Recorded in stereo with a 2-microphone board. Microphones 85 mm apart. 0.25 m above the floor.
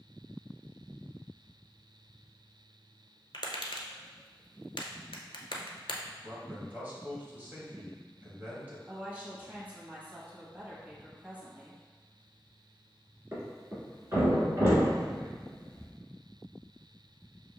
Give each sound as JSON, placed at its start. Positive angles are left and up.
{"t": 3.3, "sound": "tapping", "side_deg": 75, "distance_m": 0.7}
{"t": 6.2, "sound": "a man speaking", "side_deg": -20, "distance_m": 1.2}
{"t": 8.9, "sound": "a woman speaking", "side_deg": -20, "distance_m": 1.3}
{"t": 13.3, "sound": "a thud", "side_deg": -30, "distance_m": 1.6}